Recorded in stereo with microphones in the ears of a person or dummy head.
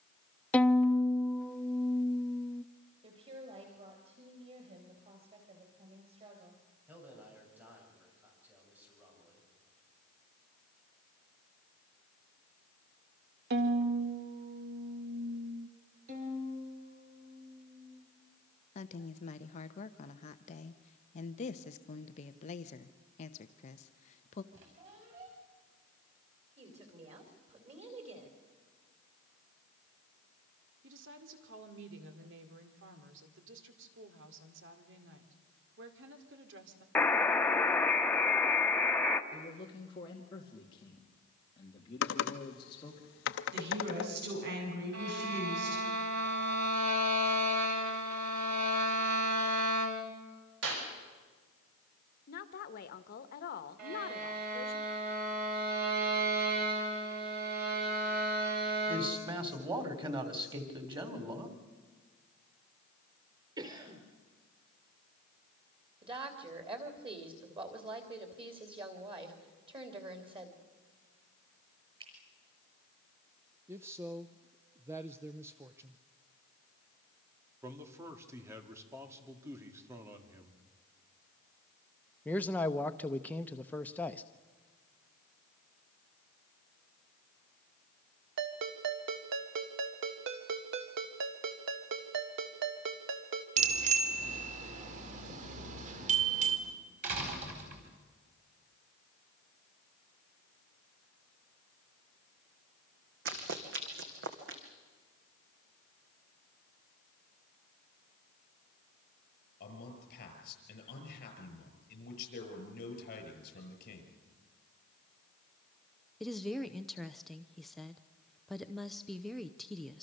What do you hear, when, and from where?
0.5 s a violin: 5° left (ahead or behind), 0.5 m
3.0 s a woman speaking: 35° right (ahead or behind), 6.5 m
6.9 s a man speaking: 10° right (ahead or behind), 8 m
13.5 s a violin: 55° right (ahead or behind), 2 m
16.1 s a violin: 50° right (ahead or behind), 6 m
18.8 s a woman speaking: 40° left (ahead or behind), 0.9 m
24.5 s a squeak: 45° right (ahead or behind), 5.5 m
26.6 s a woman speaking: 40° right (ahead or behind), 4 m
30.8 s a woman speaking: 80° right, 2.5 m
37.0 s a buzzer: 5° left (ahead or behind), 0.9 m
39.3 s a man speaking: 25° left (ahead or behind), 2 m
42.0 s typing on a keyboard: 65° left (ahead or behind), 0.7 m
43.5 s a woman speaking: 65° right (ahead or behind), 10 m
44.9 s a violin: 65° right (ahead or behind), 3 m
50.6 s a clap: 80° right, 5 m
52.3 s a woman speaking: 50° left (ahead or behind), 1.0 m
53.8 s a violin: 60° right (ahead or behind), 8 m
58.9 s a man speaking: 30° right (ahead or behind), 3 m
63.6 s a cough: 25° right (ahead or behind), 4 m
66.0 s a woman speaking: 30° right (ahead or behind), 3 m
72.0 s a finger snap: 35° right (ahead or behind), 6 m
73.7 s a man speaking: 20° right (ahead or behind), 0.6 m
77.6 s a man speaking: 20° right (ahead or behind), 2.5 m
82.2 s a man speaking: 5° left (ahead or behind), 0.7 m
88.4 s a ringtone: 65° right (ahead or behind), 1.6 m
93.6 s a bicycle bell: 45° right (ahead or behind), 2.5 m
97.0 s a door slam: 45° right (ahead or behind), 4.5 m
103.2 s running footsteps: 60° right (ahead or behind), 2.5 m; by 104.6 s 70° right (ahead or behind), 3 m
109.6 s a man speaking: 55° left (ahead or behind), 6.5 m
116.2 s a woman speaking: centre (ahead or behind), 0.7 m